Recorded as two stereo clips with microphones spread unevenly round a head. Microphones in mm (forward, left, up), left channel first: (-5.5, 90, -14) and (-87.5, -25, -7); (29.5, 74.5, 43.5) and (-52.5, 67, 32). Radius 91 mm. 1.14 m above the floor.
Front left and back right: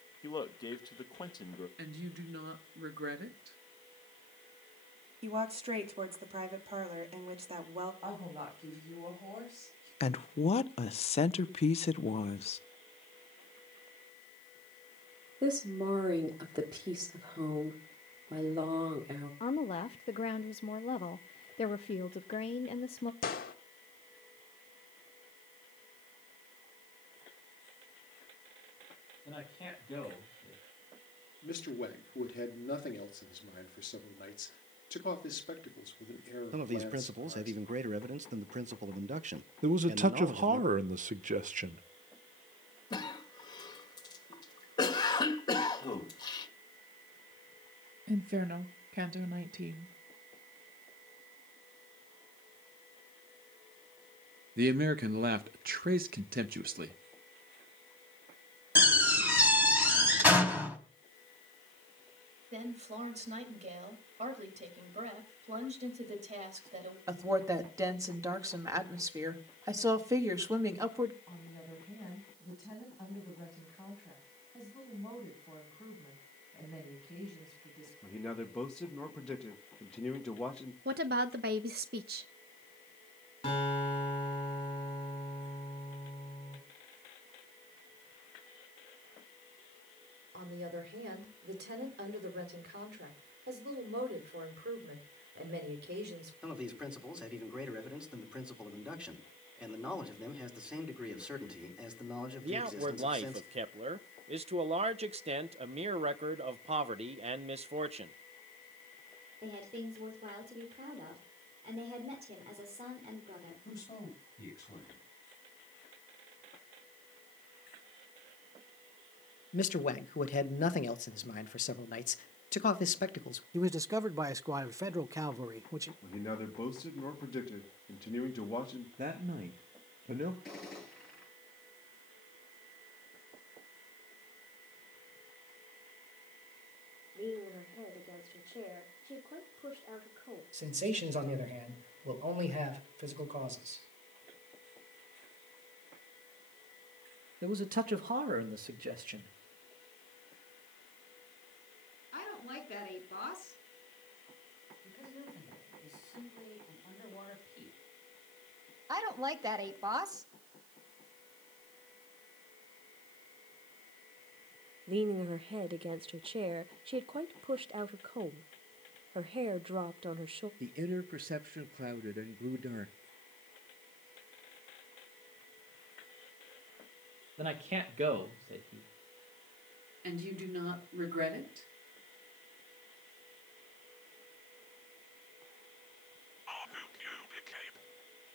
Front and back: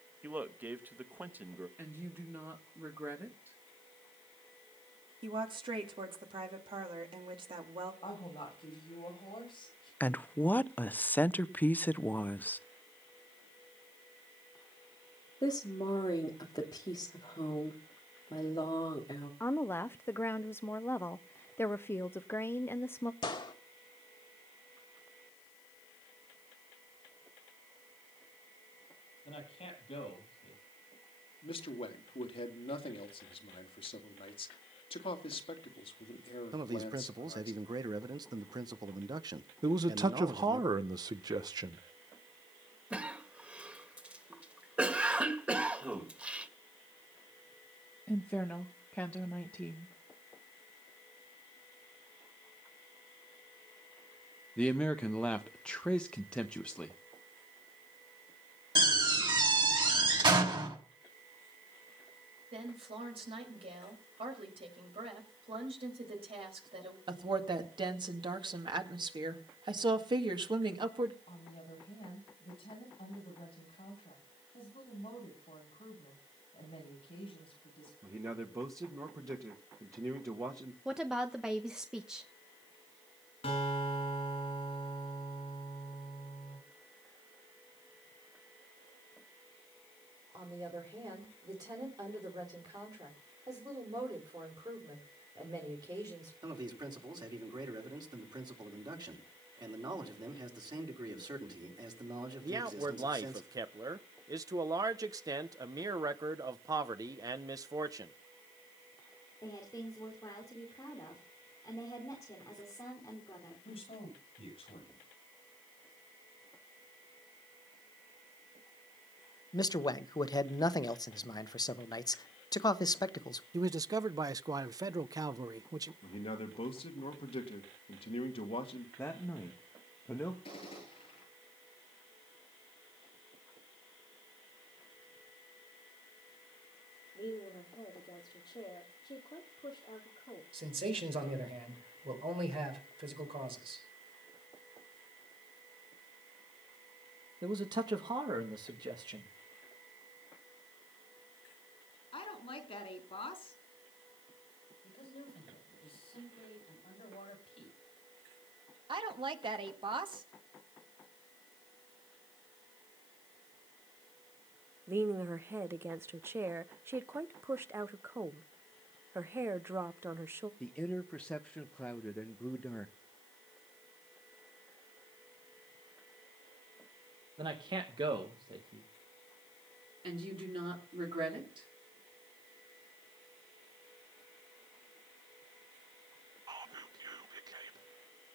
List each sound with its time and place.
0.2 s a man speaking: 115° left, 1.2 m
1.8 s a woman speaking: 105° right, 1.5 m
5.2 s a woman speaking: 170° right, 3 m
8.0 s a woman speaking: 50° right, 7 m
10.0 s a woman speaking: 75° left, 0.7 m
15.4 s a woman speaking: 55° right, 2 m
19.4 s a woman speaking: 65° left, 0.6 m
23.2 s a gunshot: 20° left, 1.3 m
29.2 s a man speaking: 15° right, 10 m
31.4 s a man speaking: 5° left, 2 m
36.5 s a man speaking: 155° right, 0.8 m
39.6 s a man speaking: 150° right, 0.8 m
42.9 s a cough: 115° left, 2 m
48.1 s a woman speaking: 75° right, 1.0 m
54.6 s a man speaking: 80° right, 0.7 m
58.8 s a door slam: 155° left, 5 m
62.5 s a woman speaking: 160° right, 5 m
67.1 s a woman speaking: 165° left, 2 m
71.3 s a woman speaking: 35° right, 9.5 m
78.0 s a man speaking: 140° left, 1.5 m
80.8 s a woman speaking: 90° right, 1.0 m
83.4 s a guitar: 15° right, 8 m
90.3 s a woman speaking: 115° right, 3.5 m
96.4 s a man speaking: 150° left, 4 m
102.4 s a man speaking: 160° right, 1.0 m
109.4 s a woman speaking: 65° right, 4 m
113.7 s a man speaking: 20° right, 7 m
119.5 s a man speaking: 40° left, 1.1 m
123.5 s a man speaking: 170° left, 0.6 m
126.0 s a man speaking: 15° right, 1.9 m
129.0 s a man speaking: 70° right, 1.3 m
130.4 s a gunshot: 35° right, 9.5 m
137.2 s a woman speaking: 50° right, 3.5 m
140.5 s a man speaking: 160° right, 4 m
147.4 s a man speaking: 140° right, 1.9 m
152.1 s a woman speaking: 5° left, 3 m
154.8 s a man speaking: 20° right, 6.5 m
158.9 s a woman speaking: 170° left, 1.6 m
164.9 s a woman speaking: 150° right, 0.7 m
170.6 s a man speaking: 80° right, 0.7 m
177.4 s a man speaking: 160° right, 1.5 m
180.0 s a woman speaking: 145° right, 3.5 m
186.5 s whispering: 145° left, 0.8 m